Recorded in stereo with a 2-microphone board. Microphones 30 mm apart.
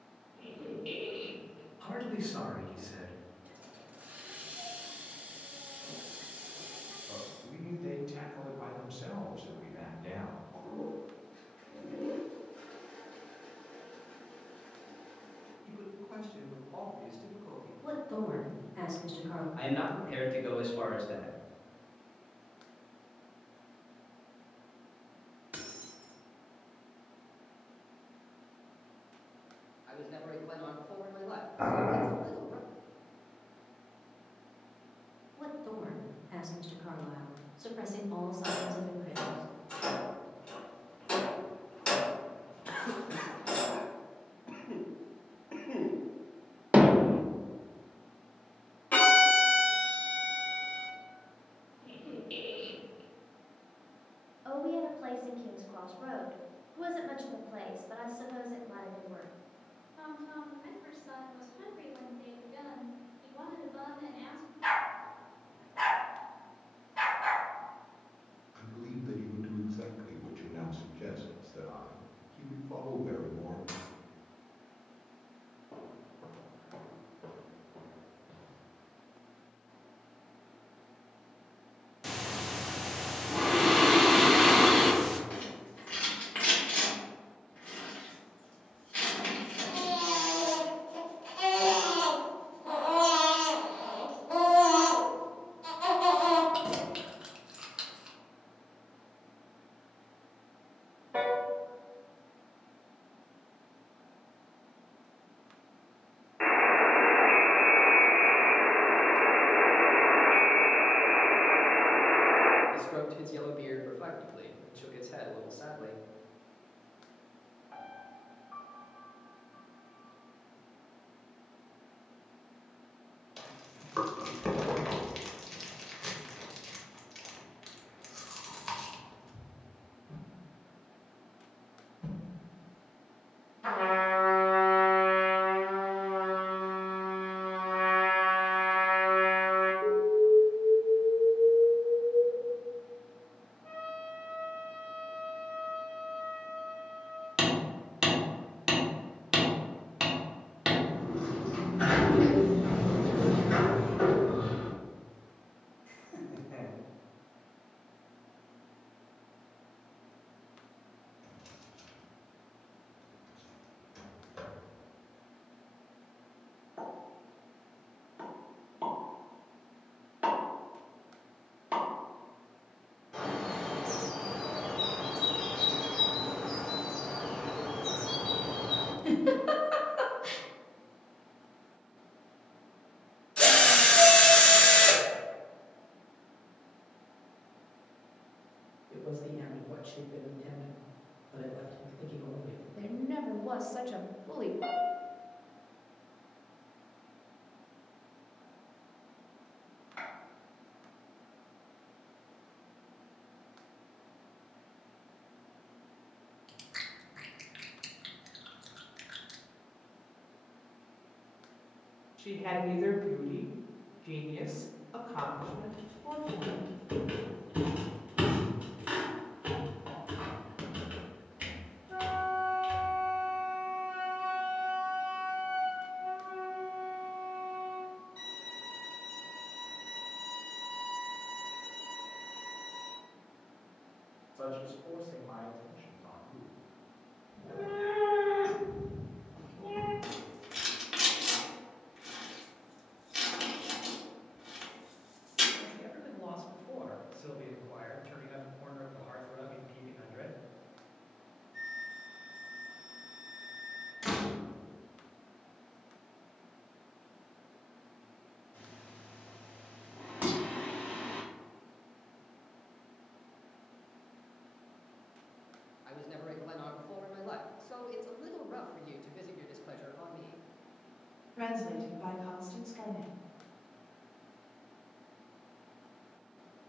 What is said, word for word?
Hardly sorry, he said. But we knew they'd tackle it by themselves if we backed down. He put the question with obvious difficulty. "What thorn?" asked Mister Carl. I am not prepared to go as far as that. I was never a Klingon before in my life, so it's a little rough. "What thorn?" asked Mister Carlyle, suppressing all signs of incredulity. Oh, we had a place in King's Cross Road. It wasn't much of a place, but I suppose it might have been worth. Tom Tom, when I first saw him, was hungry when the day begun. He wanted a bun and asked... I believe that he would do exactly what you now suggest, said I. He would follow Barrymore. Stroked his yellow beard reflectively and shook its head a little sadly. It was the end of what she'd been intending, but it left him thinking only of... There never was such a bully... She had neither beauty, genius, accomplishment, or fortune. Such as forcing my attentions on you. Has he ever been lost before? Sylvie inquired, turning on the corner of the hearthrug and peeping under it. I was never a Klingon before in my life, so it's a little rough for you to visit your displeasure on me. Translated by Constance Garnet.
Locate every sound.
0.3 s a squeak: 15° right (ahead or behind), 1.1 m
1.8 s a man speaking: 25° left (ahead or behind), 1.4 m
3.4 s a hiss: 60° right (ahead or behind), 0.6 m
7.1 s a man speaking: 15° right (ahead or behind), 1.3 m
10.5 s a toilet flushing: 40° left (ahead or behind), 1.1 m
15.6 s a woman speaking: 25° right (ahead or behind), 1.1 m
17.8 s a woman speaking: 15° left (ahead or behind), 1.4 m
19.6 s a man speaking: 35° left (ahead or behind), 0.9 m
25.5 s keys jangling: 70° right (ahead or behind), 0.6 m
29.9 s a man speaking: 35° left (ahead or behind), 0.9 m
31.6 s boiling: 30° right (ahead or behind), 1.1 m
35.4 s a woman speaking: 15° right (ahead or behind), 1.0 m
38.4 s a rattle: 35° left (ahead or behind), 1.0 m
42.6 s a cough: 45° left (ahead or behind), 0.7 m
46.7 s hammering: 55° right (ahead or behind), 0.5 m
48.9 s a violin: 70° left (ahead or behind), 0.7 m
51.8 s a squeak: 35° left (ahead or behind), 0.5 m
54.5 s a woman speaking: 40° right (ahead or behind), 0.7 m
60.0 s a woman speaking: 5° left (ahead or behind), 1.4 m
64.6 s a dog barking: 20° left (ahead or behind), 1.2 m
68.5 s a man speaking: 5° right (ahead or behind), 1.1 m
73.7 s a dropped coin: 60° left (ahead or behind), 1.5 m
75.7 s footsteps: 30° left (ahead or behind), 1.2 m; by 78.6 s 45° right (ahead or behind), 1.4 m
82.0 s breathing: 5° left (ahead or behind), 0.5 m
85.3 s a rattle: 55° left (ahead or behind), 1.7 m
89.6 s a baby crying: 35° left (ahead or behind), 1.7 m
96.5 s keys jangling: 25° right (ahead or behind), 0.5 m
101.1 s a piano: 60° right (ahead or behind), 0.7 m
106.4 s a buzzer: 30° left (ahead or behind), 0.9 m
112.7 s a man speaking: 40° left (ahead or behind), 0.7 m
117.7 s a piano: 5° right (ahead or behind), 0.7 m
123.4 s chewing: 10° left (ahead or behind), 0.8 m
130.1 s a whoosh: 25° right (ahead or behind), 0.7 m
133.6 s a trumpet: 35° left (ahead or behind), 1.3 m
139.8 s an alarm: 45° left (ahead or behind), 1.1 m
143.6 s a trumpet: 60° left (ahead or behind), 1.7 m
147.4 s hammering: 15° right (ahead or behind), 0.9 m
150.8 s a sliding door: 40° left (ahead or behind), 1.8 m
155.9 s laughter: 50° left (ahead or behind), 1.0 m
161.2 s a drawer: 5° right (ahead or behind), 1.1 m
166.8 s a pop: 70° right (ahead or behind), 1.0 m
173.1 s a bird: 10° left (ahead or behind), 1.3 m
179.0 s a giggle: 20° left (ahead or behind), 0.5 m
183.4 s a drill: 35° left (ahead or behind), 0.7 m
188.9 s a man speaking: 60° left (ahead or behind), 1.8 m
192.8 s a woman speaking: 5° left (ahead or behind), 0.6 m
194.6 s a piano: 50° left (ahead or behind), 0.7 m
200.0 s a clap: 80° left, 1.5 m
206.5 s chewing: centre (ahead or behind), 0.5 m
212.2 s a woman speaking: 15° left (ahead or behind), 0.8 m
215.2 s a squeak: 55° right (ahead or behind), 0.9 m
221.9 s a flute: 70° right (ahead or behind), 1.0 m
228.2 s a violin: 50° left (ahead or behind), 1.4 m
234.3 s a man speaking: 60° left (ahead or behind), 1.7 m
237.3 s a cat meowing: 30° left (ahead or behind), 1.5 m
240.0 s a rattle: 15° right (ahead or behind), 1.0 m
245.6 s a man speaking: 35° left (ahead or behind), 0.8 m
251.5 s a flute: 10° left (ahead or behind), 1.6 m
254.0 s a door slam: centre (ahead or behind), 0.6 m
258.5 s breathing: 85° left, 1.3 m
260.2 s dishes clattering: 85° right, 1.2 m
265.9 s a man speaking: 25° left (ahead or behind), 0.5 m
271.4 s a woman speaking: 20° left (ahead or behind), 1.6 m